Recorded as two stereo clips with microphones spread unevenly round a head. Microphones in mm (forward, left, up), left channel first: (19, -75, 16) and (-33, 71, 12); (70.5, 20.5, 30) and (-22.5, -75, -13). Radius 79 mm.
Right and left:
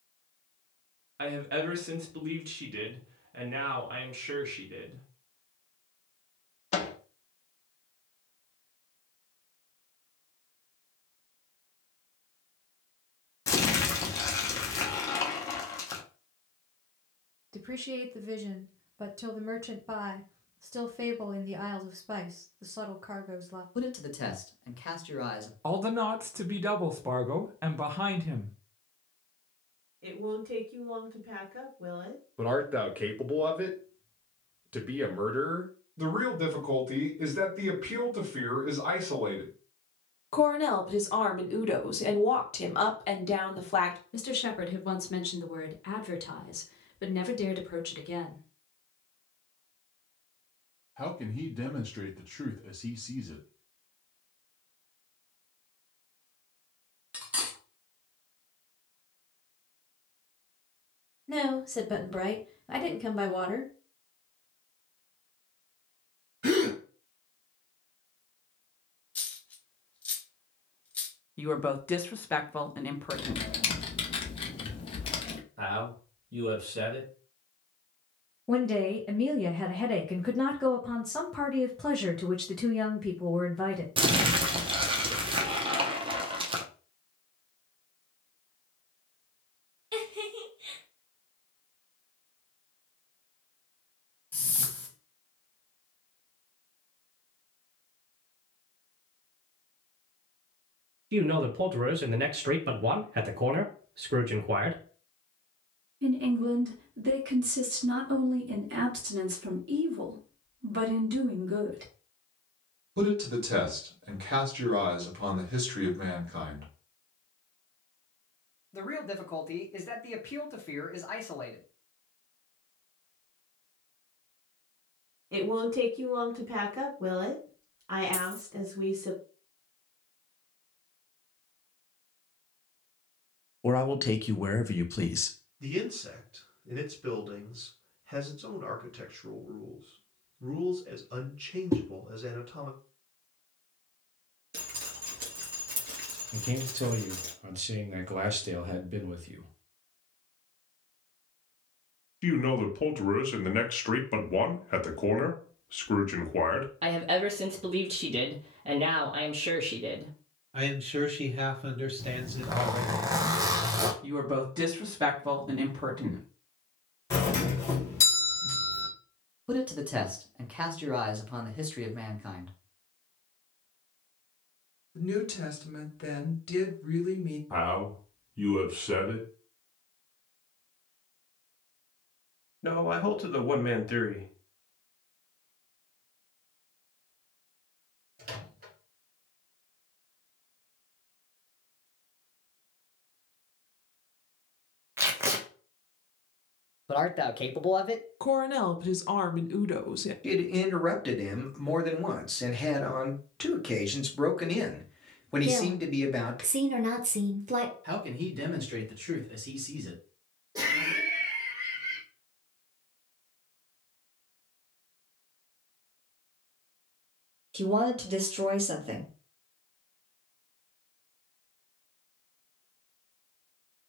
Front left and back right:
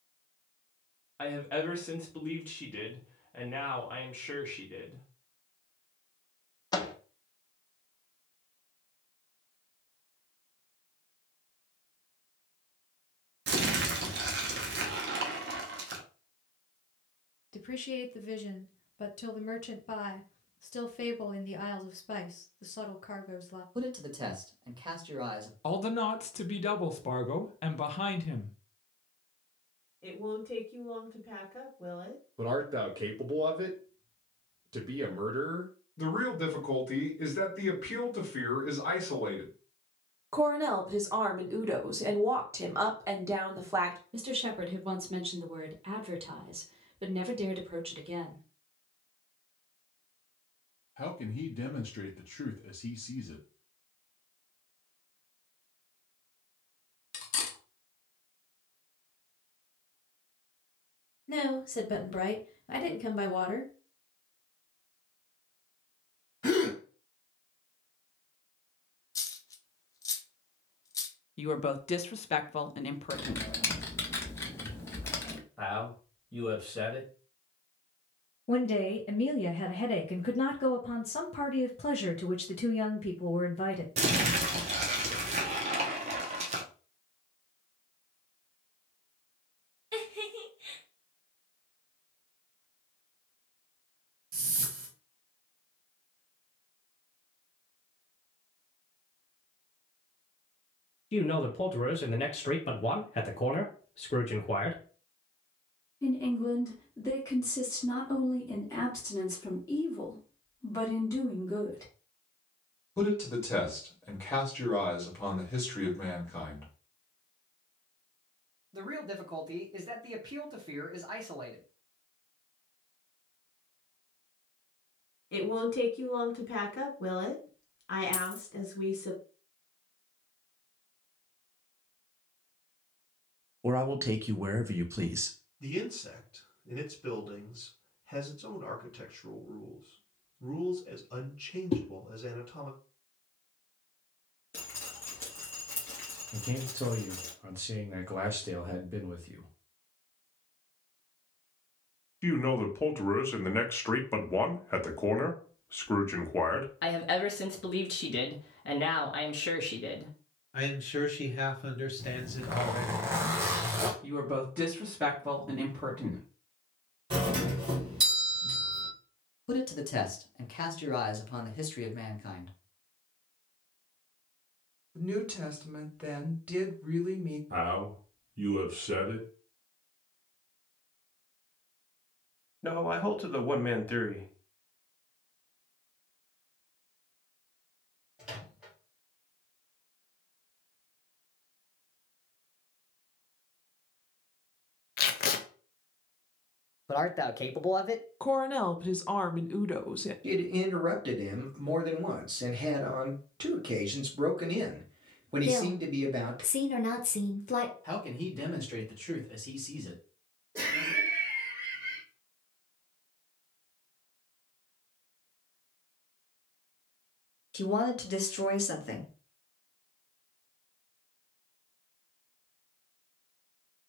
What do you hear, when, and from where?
1.2 s a woman speaking: 130° left, 1.3 m
6.7 s a microwave: 15° right, 0.7 m
13.5 s crumpling: 145° right, 0.8 m
17.5 s a woman speaking: 55° left, 0.7 m
23.8 s a man speaking: 80° right, 1.0 m
25.6 s a man speaking: 55° left, 0.6 m
30.0 s a woman speaking: 130° left, 1.5 m
32.4 s a man speaking: 175° right, 0.9 m
36.0 s a man speaking: 65° left, 1.6 m
40.3 s a woman speaking: 100° right, 1.0 m
44.1 s a woman speaking: 95° right, 0.9 m
51.0 s a man speaking: 15° left, 0.7 m
57.1 s cutlery clinking: 25° left, 0.9 m
61.3 s a woman speaking: 20° left, 1.2 m
66.4 s a gasp: 120° left, 2.0 m
69.2 s a dropped coin: 5° left, 0.5 m
71.4 s a woman speaking: 5° left, 0.5 m
73.1 s typing on a keyboard: 40° right, 0.9 m
75.6 s a man speaking: 140° left, 1.6 m
78.5 s a woman speaking: 15° left, 0.7 m
84.0 s crumpling: 165° left, 0.6 m
89.9 s a giggle: 170° left, 1.2 m
94.3 s a whoosh: 145° right, 1.0 m
101.1 s a man speaking: 105° left, 0.6 m
106.0 s a woman speaking: 125° left, 1.4 m
113.0 s a man speaking: 125° left, 1.7 m
118.7 s a man speaking: 140° right, 1.1 m
125.3 s a woman speaking: 40° left, 1.7 m
128.1 s a dropped coin: 40° left, 0.7 m
133.6 s a man speaking: 135° right, 0.5 m
135.6 s a man speaking: 120° left, 2.0 m
141.7 s a whoosh: 70° left, 0.7 m
144.5 s dripping: 130° left, 1.2 m
146.3 s a man speaking: 155° left, 0.8 m
152.2 s a man speaking: 35° right, 0.8 m
156.8 s a woman speaking: 60° left, 1.1 m
160.5 s a man speaking: 80° left, 0.9 m
162.0 s a zipper: 170° left, 0.6 m
164.0 s a woman speaking: 165° left, 1.2 m
167.1 s a doorbell: 140° right, 1.5 m
169.5 s a man speaking: 30° left, 1.0 m
174.9 s a woman speaking: 60° right, 1.3 m
177.5 s a man speaking: 165° right, 1.5 m
182.6 s a man speaking: 35° right, 1.2 m
188.2 s a microwave: 140° left, 1.2 m
195.0 s tape being pulled: 40° left, 0.6 m
196.9 s a man speaking: 35° right, 0.5 m
198.2 s a woman speaking: 40° right, 0.5 m
200.2 s a man speaking: 160° right, 1.2 m
205.4 s a woman speaking: 90° left, 0.7 m
207.8 s a man speaking: 125° left, 1.8 m
210.6 s laughter: 175° left, 1.0 m
217.5 s a woman speaking: 60° left, 1.1 m